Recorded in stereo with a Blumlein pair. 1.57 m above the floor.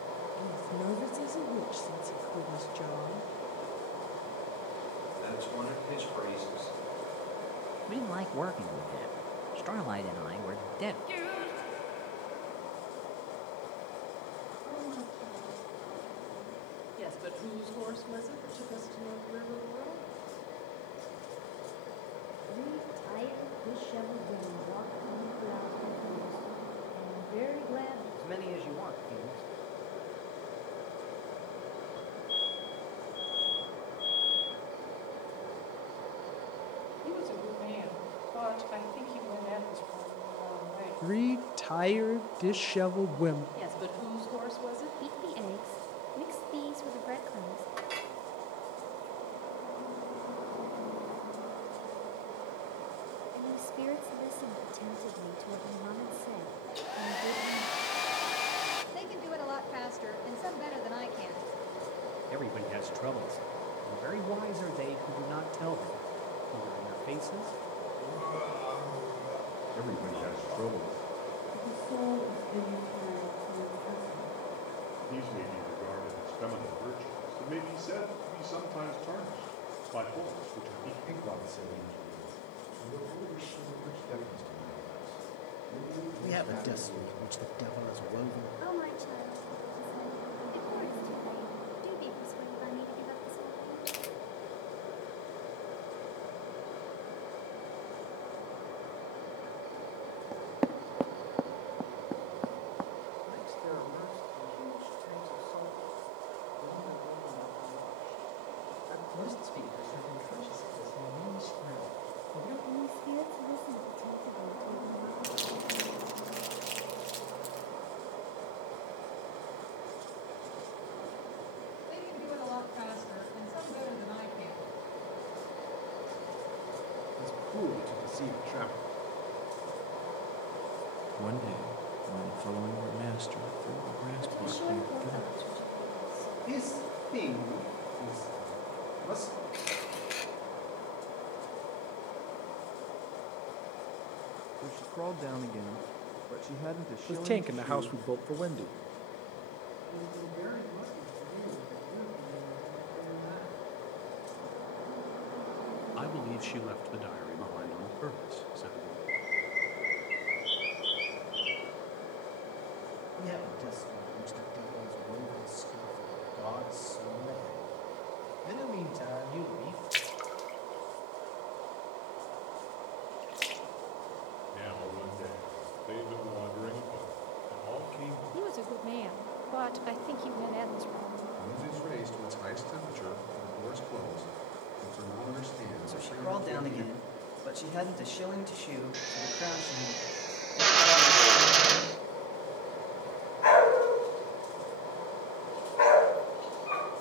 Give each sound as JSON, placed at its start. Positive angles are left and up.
{"t": 0.4, "sound": "a woman speaking", "azimuth_deg": 50, "distance_m": 1.3}
{"t": 5.2, "sound": "a man speaking", "azimuth_deg": 70, "distance_m": 6.5}
{"t": 7.9, "sound": "a man speaking", "azimuth_deg": -10, "distance_m": 0.7}
{"t": 11.1, "sound": "singing", "azimuth_deg": 40, "distance_m": 0.9}
{"t": 14.6, "sound": "a woman speaking", "azimuth_deg": 30, "distance_m": 4.5}
{"t": 17.0, "sound": "a woman speaking", "azimuth_deg": 20, "distance_m": 5.5}
{"t": 22.5, "sound": "a woman speaking", "azimuth_deg": 50, "distance_m": 1.4}
{"t": 28.1, "sound": "a man speaking", "azimuth_deg": 10, "distance_m": 2.5}
{"t": 32.0, "sound": "a fire alarm", "azimuth_deg": 55, "distance_m": 7.0}
{"t": 37.0, "sound": "a woman speaking", "azimuth_deg": 20, "distance_m": 8.0}
{"t": 41.0, "sound": "a woman speaking", "azimuth_deg": 15, "distance_m": 0.6}
{"t": 43.6, "sound": "a woman speaking", "azimuth_deg": 0, "distance_m": 4.5}
{"t": 45.0, "sound": "a woman speaking", "azimuth_deg": -30, "distance_m": 1.3}
{"t": 47.8, "sound": "a clink", "azimuth_deg": -30, "distance_m": 1.6}
{"t": 53.4, "sound": "a woman speaking", "azimuth_deg": -60, "distance_m": 1.0}
{"t": 56.7, "sound": "a hair dryer", "azimuth_deg": 20, "distance_m": 1.2}
{"t": 58.9, "sound": "a woman speaking", "azimuth_deg": 15, "distance_m": 1.8}
{"t": 62.3, "sound": "a man speaking", "azimuth_deg": -40, "distance_m": 1.2}
{"t": 68.0, "sound": "laughter", "azimuth_deg": 20, "distance_m": 5.5}
{"t": 69.8, "sound": "a man speaking", "azimuth_deg": 10, "distance_m": 2.5}
{"t": 71.5, "sound": "a woman speaking", "azimuth_deg": 50, "distance_m": 2.0}
{"t": 75.1, "sound": "a man speaking", "azimuth_deg": -5, "distance_m": 3.0}
{"t": 81.0, "sound": "a man speaking", "azimuth_deg": 40, "distance_m": 6.5}
{"t": 86.2, "sound": "a man speaking", "azimuth_deg": 60, "distance_m": 0.9}
{"t": 88.6, "sound": "a woman speaking", "azimuth_deg": 60, "distance_m": 1.4}
{"t": 93.8, "sound": "a camera shutter", "azimuth_deg": 25, "distance_m": 0.7}
{"t": 100.3, "sound": "knocking", "azimuth_deg": -5, "distance_m": 0.7}
{"t": 103.3, "sound": "a man speaking", "azimuth_deg": -50, "distance_m": 3.0}
{"t": 109.1, "sound": "a man speaking", "azimuth_deg": 50, "distance_m": 7.5}
{"t": 112.7, "sound": "a woman speaking", "azimuth_deg": -60, "distance_m": 0.6}
{"t": 115.2, "sound": "crumpling", "azimuth_deg": -30, "distance_m": 2.5}
{"t": 121.9, "sound": "a woman speaking", "azimuth_deg": 55, "distance_m": 9.5}
{"t": 127.2, "sound": "a man speaking", "azimuth_deg": -25, "distance_m": 3.5}
{"t": 131.2, "sound": "a man speaking", "azimuth_deg": -20, "distance_m": 1.4}
{"t": 134.2, "sound": "a woman speaking", "azimuth_deg": 60, "distance_m": 3.0}
{"t": 136.5, "sound": "a man speaking", "azimuth_deg": 5, "distance_m": 4.5}
{"t": 139.5, "sound": "a camera shutter", "azimuth_deg": 35, "distance_m": 1.6}
{"t": 144.6, "sound": "a man speaking", "azimuth_deg": -10, "distance_m": 0.7}
{"t": 147.1, "sound": "a man speaking", "azimuth_deg": -20, "distance_m": 0.9}
{"t": 149.9, "sound": "a woman speaking", "azimuth_deg": -40, "distance_m": 3.5}
{"t": 156.0, "sound": "a man speaking", "azimuth_deg": 15, "distance_m": 1.5}
{"t": 159.1, "sound": "a bird", "azimuth_deg": 5, "distance_m": 2.5}
{"t": 163.2, "sound": "a man speaking", "azimuth_deg": 25, "distance_m": 8.0}
{"t": 169.9, "sound": "a splash", "azimuth_deg": 5, "distance_m": 1.0}
{"t": 174.5, "sound": "a man speaking", "azimuth_deg": 15, "distance_m": 4.5}
{"t": 178.3, "sound": "a woman speaking", "azimuth_deg": -40, "distance_m": 0.6}
{"t": 181.4, "sound": "a man speaking", "azimuth_deg": -5, "distance_m": 4.5}
{"t": 185.9, "sound": "a man speaking", "azimuth_deg": 20, "distance_m": 3.5}
{"t": 188.9, "sound": "a drill", "azimuth_deg": -25, "distance_m": 0.9}
{"t": 193.4, "sound": "a dog barking", "azimuth_deg": 65, "distance_m": 4.5}